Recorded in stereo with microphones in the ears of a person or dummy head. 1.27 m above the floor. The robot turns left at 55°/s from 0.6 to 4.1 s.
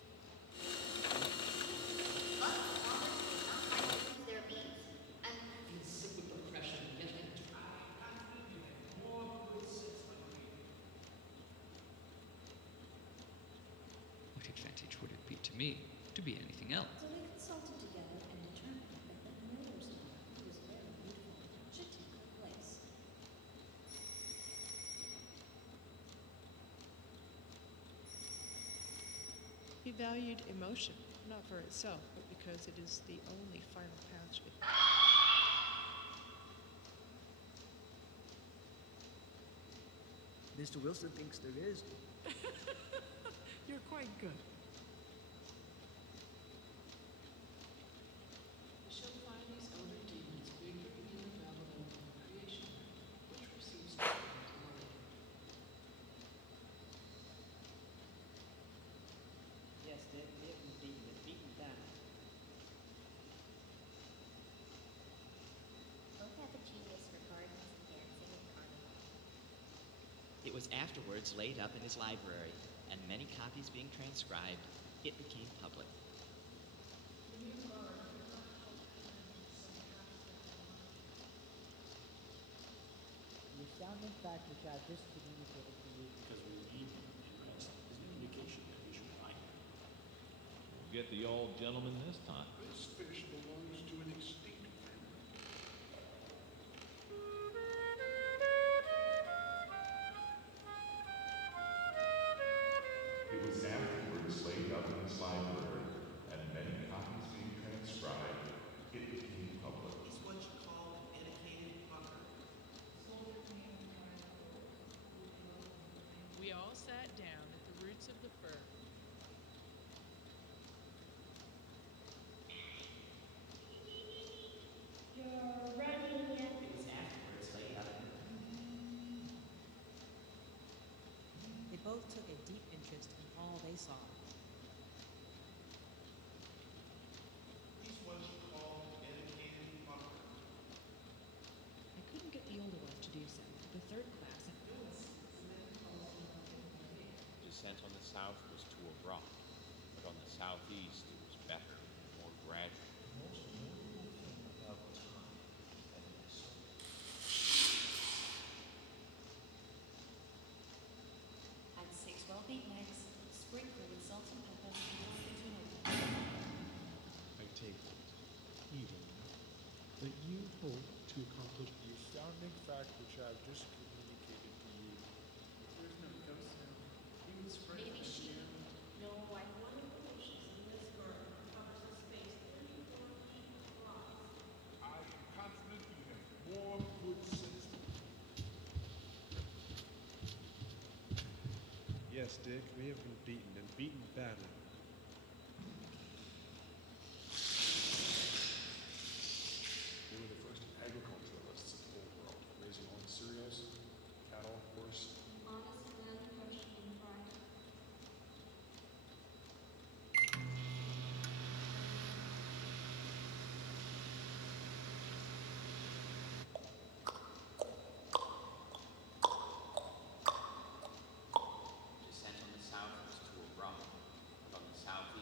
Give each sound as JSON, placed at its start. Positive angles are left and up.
{"t": 2.3, "sound": "a woman speaking", "side_deg": 85, "distance_m": 5.0}
{"t": 5.5, "sound": "a man speaking", "side_deg": -45, "distance_m": 4.0}
{"t": 7.5, "sound": "a man speaking", "side_deg": -75, "distance_m": 7.5}
{"t": 14.3, "sound": "a man speaking", "side_deg": 45, "distance_m": 0.7}
{"t": 17.0, "sound": "a woman speaking", "side_deg": -50, "distance_m": 3.0}
{"t": 23.9, "sound": "a doorbell", "side_deg": -15, "distance_m": 6.0}
{"t": 29.9, "sound": "a woman speaking", "side_deg": 35, "distance_m": 0.6}
{"t": 34.6, "sound": "a scream", "side_deg": -20, "distance_m": 4.5}
{"t": 40.5, "sound": "a man speaking", "side_deg": 60, "distance_m": 0.7}
{"t": 41.9, "sound": "a giggle", "side_deg": -30, "distance_m": 0.5}
{"t": 48.8, "sound": "a woman speaking", "side_deg": 0, "distance_m": 3.5}
{"t": 54.0, "sound": "breathing", "side_deg": 10, "distance_m": 0.9}
{"t": 59.8, "sound": "a man speaking", "side_deg": -30, "distance_m": 1.7}
{"t": 66.2, "sound": "a woman speaking", "side_deg": -40, "distance_m": 1.9}
{"t": 70.4, "sound": "a man speaking", "side_deg": -30, "distance_m": 1.0}
{"t": 77.3, "sound": "a woman speaking", "side_deg": -5, "distance_m": 6.0}
{"t": 83.5, "sound": "a man speaking", "side_deg": -20, "distance_m": 0.6}
{"t": 86.2, "sound": "a man speaking", "side_deg": -85, "distance_m": 3.0}
{"t": 90.7, "sound": "a man speaking", "side_deg": -55, "distance_m": 0.7}
{"t": 92.5, "sound": "a man speaking", "side_deg": 5, "distance_m": 3.0}
{"t": 95.3, "sound": "a squeak", "side_deg": -40, "distance_m": 2.0}
{"t": 97.1, "sound": "a flute", "side_deg": -55, "distance_m": 0.6}
{"t": 103.3, "sound": "a man speaking", "side_deg": 5, "distance_m": 4.0}
{"t": 110.0, "sound": "a man speaking", "side_deg": -80, "distance_m": 3.5}
{"t": 112.9, "sound": "a woman speaking", "side_deg": -70, "distance_m": 6.5}
{"t": 116.3, "sound": "a woman speaking", "side_deg": 65, "distance_m": 0.6}
{"t": 122.5, "sound": "a child speaking", "side_deg": -45, "distance_m": 5.5}
{"t": 126.6, "sound": "a man speaking", "side_deg": -30, "distance_m": 7.0}
{"t": 128.2, "sound": "a phone buzzing", "side_deg": -65, "distance_m": 5.5}
{"t": 131.7, "sound": "a woman speaking", "side_deg": -55, "distance_m": 0.9}
{"t": 137.8, "sound": "a man speaking", "side_deg": -25, "distance_m": 5.0}
{"t": 142.0, "sound": "a woman speaking", "side_deg": 35, "distance_m": 1.0}
{"t": 144.6, "sound": "a woman speaking", "side_deg": -60, "distance_m": 3.0}
{"t": 147.4, "sound": "a man speaking", "side_deg": 30, "distance_m": 0.7}
{"t": 153.0, "sound": "a man speaking", "side_deg": 10, "distance_m": 7.0}
{"t": 156.8, "sound": "chopping", "side_deg": -75, "distance_m": 5.0}
{"t": 161.8, "sound": "a woman speaking", "side_deg": -35, "distance_m": 2.5}
{"t": 164.7, "sound": "a door slam", "side_deg": -25, "distance_m": 9.0}
{"t": 167.4, "sound": "a man speaking", "side_deg": -35, "distance_m": 0.8}
{"t": 171.8, "sound": "a man speaking", "side_deg": -35, "distance_m": 0.7}
{"t": 175.8, "sound": "a woman speaking", "side_deg": 50, "distance_m": 2.5}
{"t": 177.7, "sound": "a woman speaking", "side_deg": 0, "distance_m": 3.0}
{"t": 179.6, "sound": "a woman speaking", "side_deg": -80, "distance_m": 6.5}
{"t": 184.8, "sound": "a man speaking", "side_deg": 30, "distance_m": 2.0}
{"t": 186.8, "sound": "a cupboard door", "side_deg": -30, "distance_m": 0.8}
{"t": 192.1, "sound": "a man speaking", "side_deg": -35, "distance_m": 0.8}
{"t": 195.6, "sound": "tape being pulled", "side_deg": -5, "distance_m": 9.0}
{"t": 200.1, "sound": "a man speaking", "side_deg": 25, "distance_m": 1.7}
{"t": 205.3, "sound": "a woman speaking", "side_deg": 15, "distance_m": 5.5}
{"t": 210.1, "sound": "a microwave", "side_deg": -75, "distance_m": 0.6}
{"t": 216.6, "sound": "ticking", "side_deg": -35, "distance_m": 1.0}
{"t": 222.0, "sound": "a man speaking", "side_deg": 25, "distance_m": 2.5}